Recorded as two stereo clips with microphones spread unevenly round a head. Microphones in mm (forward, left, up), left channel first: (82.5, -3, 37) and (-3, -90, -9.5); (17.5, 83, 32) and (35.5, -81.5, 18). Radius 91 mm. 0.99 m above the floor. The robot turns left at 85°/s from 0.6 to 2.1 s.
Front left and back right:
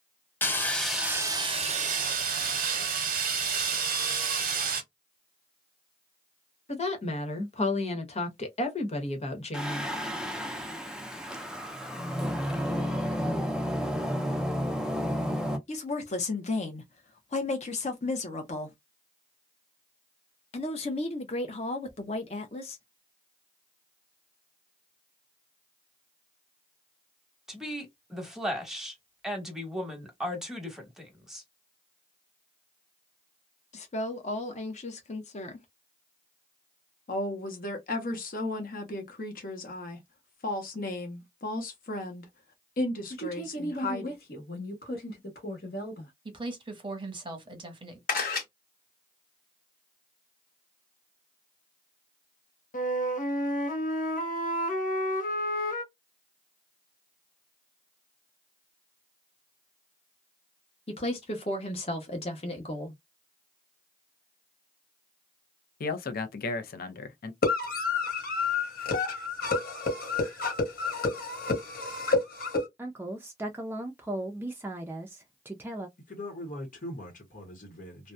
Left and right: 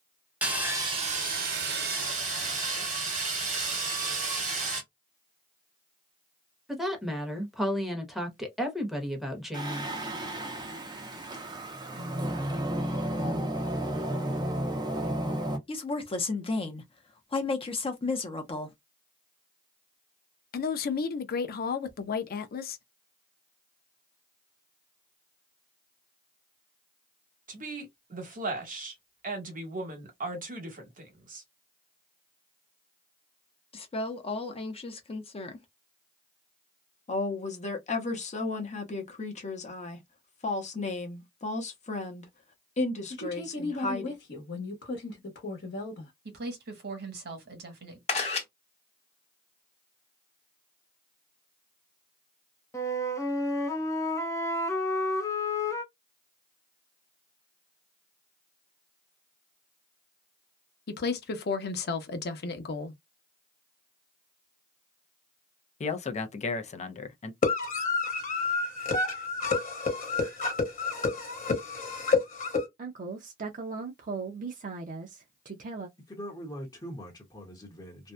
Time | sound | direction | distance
0.4 | sawing | straight ahead | 0.8 m
6.7 | a woman speaking | 5° left | 1.0 m
9.5 | singing | 25° right | 0.5 m
15.7 | a woman speaking | 65° left | 0.7 m
20.5 | a man speaking | 105° left | 0.5 m
27.5 | a woman speaking | 60° right | 1.2 m
33.7 | a woman speaking | 70° left | 0.8 m
37.1 | a woman speaking | 55° left | 1.0 m
43.1 | a woman speaking | 70° left | 1.1 m
46.2 | a woman speaking | 100° right | 1.2 m
48.1 | a camera shutter | 50° left | 1.2 m
52.7 | a flute | 20° left | 0.7 m
60.9 | a woman speaking | 105° left | 0.7 m
65.8 | a man speaking | 50° left | 0.5 m
67.4 | a scream | 60° left | 1.6 m
72.8 | a woman speaking | 85° right | 0.5 m
76.0 | a man speaking | 30° left | 1.1 m